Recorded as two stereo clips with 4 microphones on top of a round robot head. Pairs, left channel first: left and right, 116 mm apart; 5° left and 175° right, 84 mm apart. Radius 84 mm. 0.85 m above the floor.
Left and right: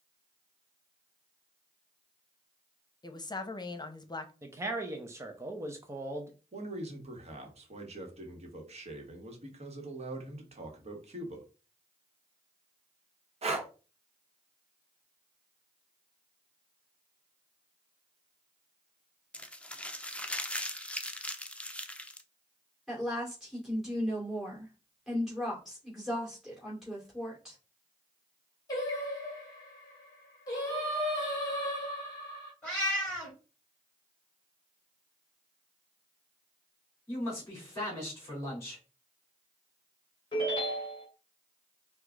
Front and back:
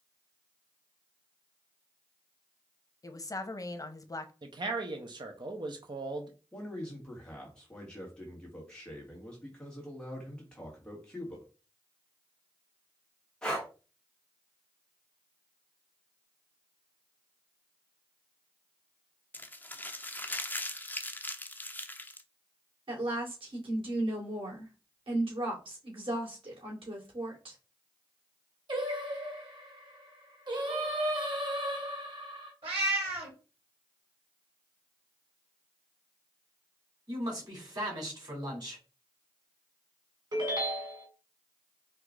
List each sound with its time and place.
3.0 s a woman speaking: 45° left, 0.8 m
4.4 s a man speaking: 155° right, 0.6 m
6.5 s a man speaking: 75° right, 1.4 m
13.4 s breathing: 75° right, 1.0 m
19.3 s crumpling: 30° left, 0.6 m
22.9 s a woman speaking: straight behind, 2.5 m
28.7 s singing: 155° left, 1.4 m
32.6 s a cat meowing: 170° left, 3 m
37.1 s a man speaking: 155° left, 3 m
40.3 s a ringtone: 150° left, 2.0 m